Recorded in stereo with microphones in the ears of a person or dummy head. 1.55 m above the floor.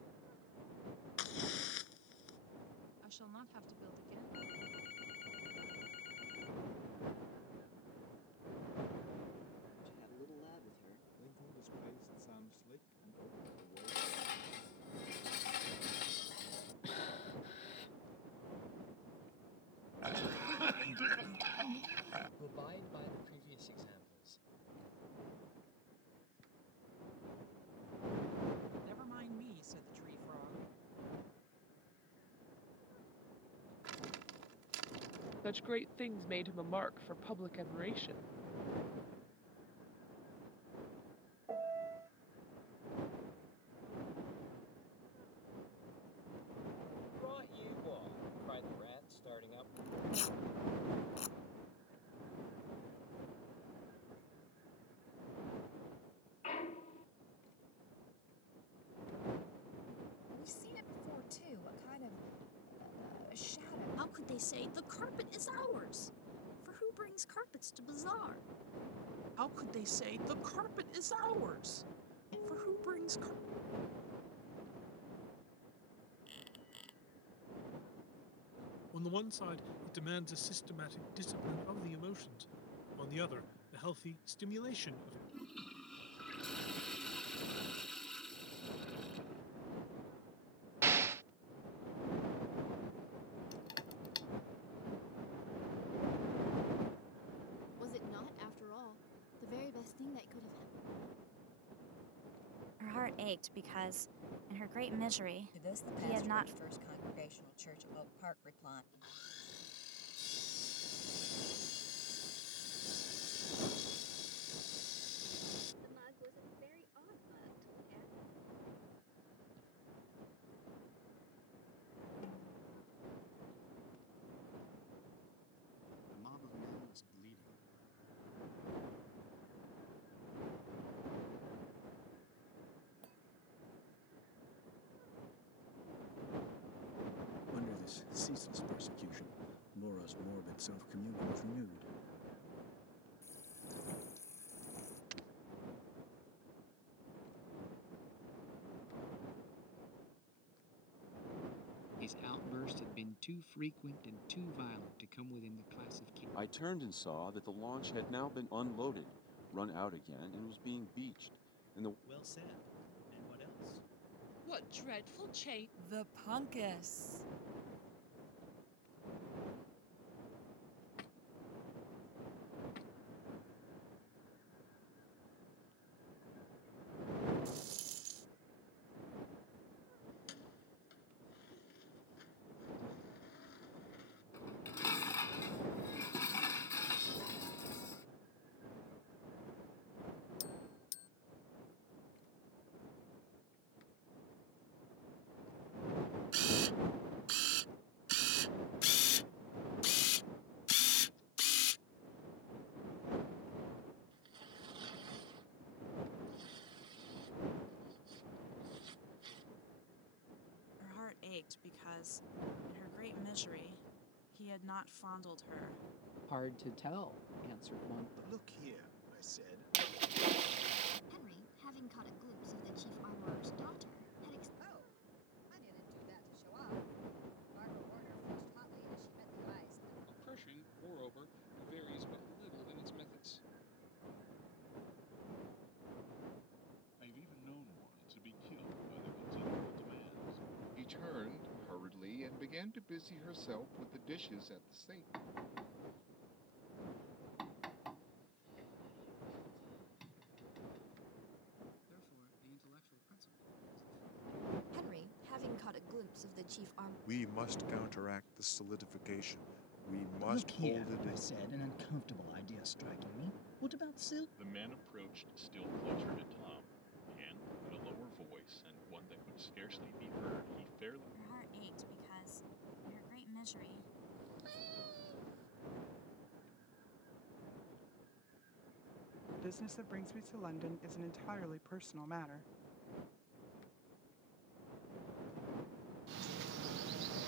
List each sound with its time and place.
1.2 s a crack: 80° left
3.0 s a woman speaking: 80° right
4.3 s a phone ringing: 45° left (ahead or behind)
9.8 s a man speaking: 40° left (ahead or behind)
11.2 s a man speaking: 45° left (ahead or behind)
13.4 s dishes clattering: 55° left (ahead or behind)
16.8 s breathing: 40° left (ahead or behind)
20.0 s a cough: 15° right (ahead or behind)
22.4 s a man speaking: 30° left (ahead or behind)
28.8 s a woman speaking: 50° right (ahead or behind)
33.8 s crumpling: 75° right (ahead or behind)
35.4 s a woman speaking: 10° left (ahead or behind)
41.5 s a piano: 15° right (ahead or behind)
47.2 s a man speaking: 30° left (ahead or behind)
49.8 s tearing paper: 35° left (ahead or behind)
56.4 s a clunk: 40° left (ahead or behind)
60.3 s a woman speaking: 55° left (ahead or behind)
64.0 s a woman speaking: 70° left (ahead or behind)
69.4 s a woman speaking: 60° right (ahead or behind)
72.3 s a guitar: 80° left
76.3 s a squeak: 10° left (ahead or behind)
78.9 s a man speaking: 65° left (ahead or behind)
85.3 s a toilet flushing: 5° left (ahead or behind)
90.8 s an explosion: 10° right (ahead or behind)
93.5 s crushing: 30° left (ahead or behind)
97.8 s a woman speaking: 55° left (ahead or behind)
102.8 s a woman speaking: 45° right (ahead or behind)
105.5 s a woman speaking: 45° left (ahead or behind)
108.9 s sawing: 80° left
115.8 s a woman speaking: 50° right (ahead or behind)
122.2 s a snare drum: 40° left (ahead or behind)
126.1 s a man speaking: 70° left (ahead or behind)
133.0 s a clink: 30° right (ahead or behind)
137.5 s a man speaking: 80° left
143.2 s a running tap: 15° left (ahead or behind)
145.1 s snoring: 50° right (ahead or behind)
152.0 s a man speaking: 45° left (ahead or behind)
156.3 s a man speaking: 20° left (ahead or behind)
162.1 s a man speaking: 80° left
164.4 s a woman speaking: 55° left (ahead or behind)
165.8 s a woman speaking: 45° right (ahead or behind)
171.0 s a drawer: 55° left (ahead or behind)
177.4 s a rattle: 80° right
180.1 s keys jangling: 60° left (ahead or behind)
184.3 s dishes clattering: 20° left (ahead or behind)
190.4 s a bell: 65° left (ahead or behind)
196.3 s a camera shutter: 70° right (ahead or behind)
198.8 s a camera shutter: 75° left (ahead or behind)
204.1 s tearing paper: 25° right (ahead or behind)
210.8 s a woman speaking: 90° left
216.3 s a woman speaking: 35° left (ahead or behind)
218.2 s a man speaking: 75° right (ahead or behind)
219.7 s a splash: 30° right (ahead or behind)
221.1 s a woman speaking: 80° left
224.6 s a woman speaking: 60° right (ahead or behind)
230.1 s a man speaking: 40° left (ahead or behind)
237.0 s a man speaking: 35° left (ahead or behind)
240.8 s a man speaking: centre (ahead or behind)
245.1 s knocking: centre (ahead or behind)
251.9 s a man speaking: 60° left (ahead or behind)
254.7 s a woman speaking: 70° right (ahead or behind)
257.1 s a man speaking: 55° left (ahead or behind)
260.2 s a man speaking: 70° left (ahead or behind)
264.4 s a man speaking: centre (ahead or behind)
271.1 s a woman speaking: 70° left (ahead or behind)
274.2 s a cat meowing: 70° right (ahead or behind)
279.3 s a woman speaking: 5° left (ahead or behind)
286.1 s a bird: 60° right (ahead or behind)